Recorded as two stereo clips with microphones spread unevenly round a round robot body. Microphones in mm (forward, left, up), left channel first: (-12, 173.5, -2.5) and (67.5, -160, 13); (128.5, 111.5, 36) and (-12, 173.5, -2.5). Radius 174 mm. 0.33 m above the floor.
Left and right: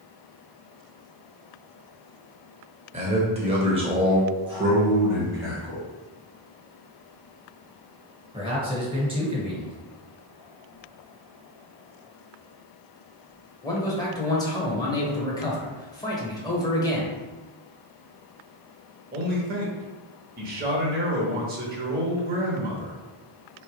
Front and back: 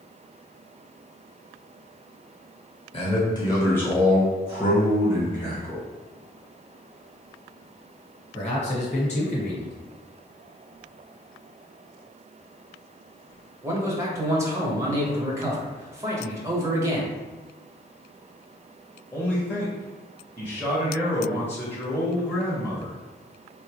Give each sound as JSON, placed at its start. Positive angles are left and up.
{"t": 2.9, "sound": "a man speaking", "azimuth_deg": -30, "distance_m": 1.0}
{"t": 8.3, "sound": "a man speaking", "azimuth_deg": -10, "distance_m": 1.6}
{"t": 13.6, "sound": "a man speaking", "azimuth_deg": 170, "distance_m": 1.0}
{"t": 19.1, "sound": "a man speaking", "azimuth_deg": -115, "distance_m": 1.0}